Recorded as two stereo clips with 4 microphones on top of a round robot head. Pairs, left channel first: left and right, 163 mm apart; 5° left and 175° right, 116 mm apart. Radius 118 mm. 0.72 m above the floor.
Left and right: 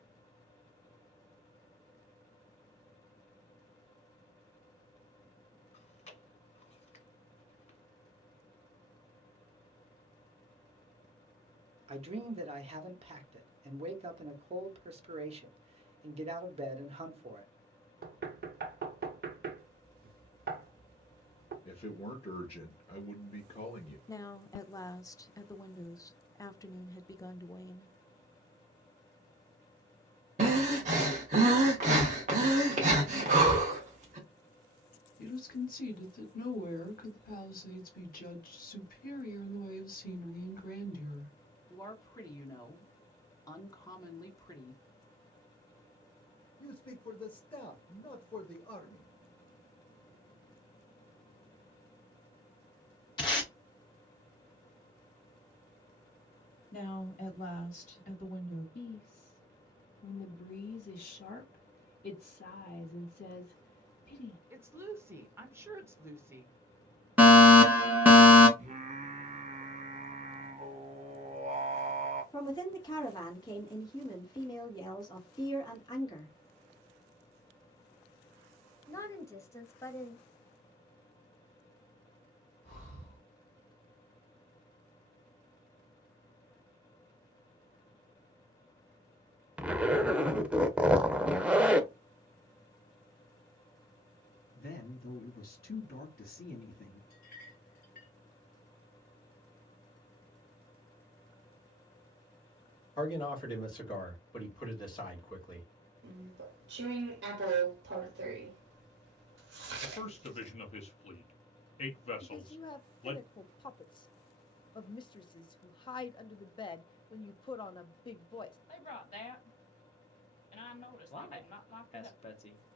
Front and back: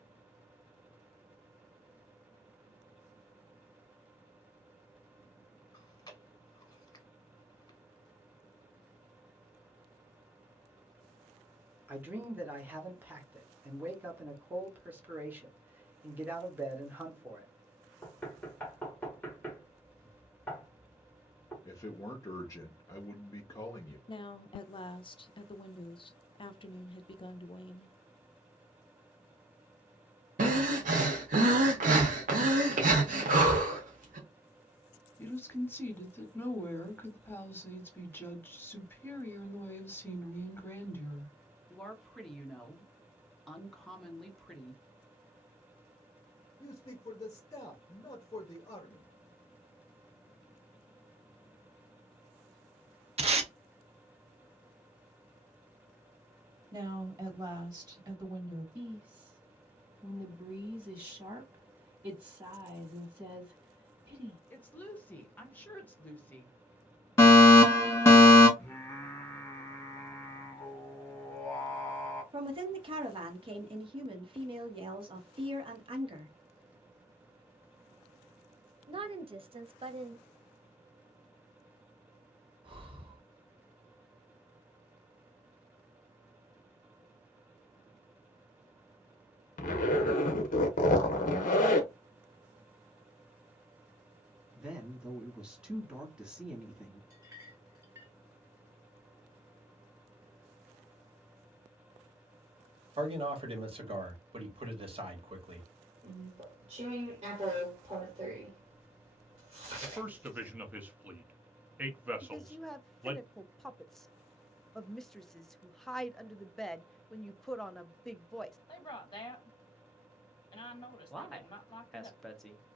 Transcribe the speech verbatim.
I dream that I haven't packed it and wake up in a cold perspiration and get out of bed and hunt for it. If it weren't urgent, I wouldn't be calling you. Now, at last, at the windows, afternoon had begun to wane. It was conceded that nowhere could the Palisades be judged superior in the way of scenery and grandeur. You are pretty, you know. Uncommonly pretty. You speak for the staff, not for the army. Now, at last, at the window. Peace. When the breeze is sharp, it sighs and says, pity. It's Lucy. I'm sure it's Lucy. From within the caravan came inhuman female yells of fear and anger. Not in distance, but in... Then, though it was too dark to see anything, Hargan offered him a cigar, but he put it aside quickly. Mm-hmm. Chewing Emperor Part three. The first division of his fleet, eight vessels. Because you have cynical puppets of mistresses who hide under the bed when you put on a big voice. They brought that, and I noticed. Why? They not like that. Ask Betsy.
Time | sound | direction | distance
5.7 | chewing | 50° left | 1.6 m
11.9 | a man speaking | 110° right | 1.0 m
18.0 | knocking | 70° right | 0.7 m
21.6 | a man speaking | 55° left | 0.8 m
24.1 | a woman speaking | 25° left | 0.6 m
30.4 | breathing | 145° right | 0.6 m
35.2 | a woman speaking | 75° left | 1.3 m
41.7 | a woman speaking | 90° left | 1.0 m
46.6 | a man speaking | 40° left | 0.9 m
53.2 | tape being pulled | 155° left | 1.0 m
56.7 | a woman speaking | 135° left | 1.8 m
58.8 | a woman speaking | 120° left | 1.5 m
64.5 | a woman speaking | 40° right | 0.9 m
67.2 | a fire alarm | 20° right | 1.5 m
68.6 | singing | 70° right | 1.3 m
72.3 | a woman speaking | 155° left | 1.3 m
78.9 | a woman speaking | 160° left | 0.8 m
82.6 | breathing | 140° left | 1.3 m
89.6 | a zipper | 5° right | 0.5 m
94.5 | a man speaking | 110° left | 1.6 m
97.1 | a clink | 125° left | 1.4 m
103.0 | a man speaking | 155° left | 1.5 m
106.0 | chewing | 120° right | 0.8 m
109.8 | a man speaking | 115° left | 1.0 m
112.2 | a woman speaking | 90° left | 0.5 m
118.7 | a woman speaking | 55° left | 1.3 m
121.1 | a man speaking | 90° left | 1.0 m